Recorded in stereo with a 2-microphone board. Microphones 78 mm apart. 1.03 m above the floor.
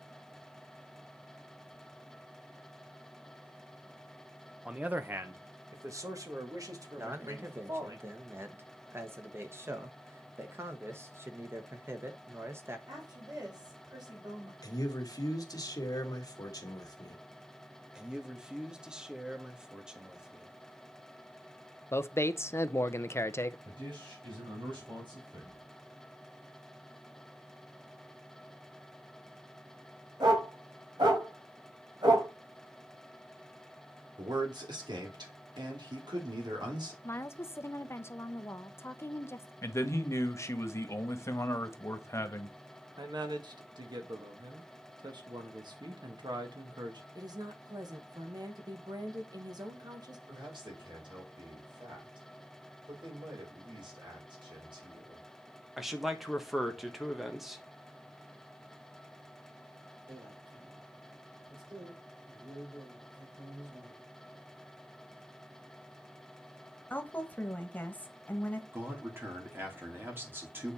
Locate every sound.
4.7 s a man speaking: 10° right (ahead or behind), 0.6 m; by 8.0 s 50° right (ahead or behind), 2.5 m
7.0 s a man speaking: 30° right (ahead or behind), 1.0 m
12.9 s a woman speaking: 60° right (ahead or behind), 3.5 m
14.6 s a man speaking: 50° left (ahead or behind), 1.7 m
17.9 s a man speaking: 10° right (ahead or behind), 1.2 m
21.9 s a man speaking: 35° left (ahead or behind), 0.5 m
23.6 s a man speaking: 90° right, 4 m
30.2 s a dog barking: 65° right (ahead or behind), 3 m
34.2 s a man speaking: 65° right (ahead or behind), 2.5 m
37.0 s a woman speaking: 30° left (ahead or behind), 0.6 m
39.6 s a man speaking: 35° left (ahead or behind), 1.1 m
43.0 s a man speaking: 65° right (ahead or behind), 1.7 m
47.1 s a woman speaking: 55° right (ahead or behind), 1.2 m
50.3 s a man speaking: 75° right (ahead or behind), 4.5 m
55.8 s a man speaking: 5° right (ahead or behind), 1.1 m
60.1 s a man speaking: 80° right, 4.5 m
66.9 s a woman speaking: 20° left (ahead or behind), 1.2 m
68.7 s a man speaking: 25° right (ahead or behind), 2 m